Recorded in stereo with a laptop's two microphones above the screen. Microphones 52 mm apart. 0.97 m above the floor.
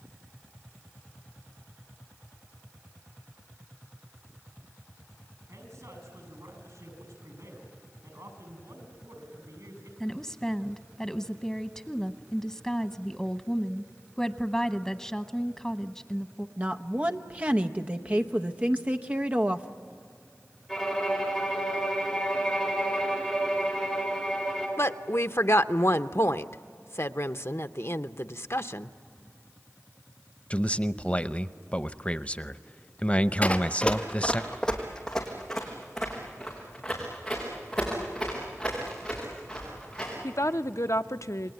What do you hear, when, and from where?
5.5 s a man speaking: 85° right, 7 m
10.0 s a woman speaking: 5° left (ahead or behind), 0.8 m
16.6 s a woman speaking: 25° right (ahead or behind), 0.7 m
20.7 s a violin: centre (ahead or behind), 4.5 m
24.8 s a woman speaking: 55° left (ahead or behind), 0.7 m
30.5 s a man speaking: 20° left (ahead or behind), 0.7 m
33.4 s running footsteps: 30° left (ahead or behind), 1.2 m; by 40.1 s 5° left (ahead or behind), 11 m
40.2 s a woman speaking: 70° left (ahead or behind), 0.6 m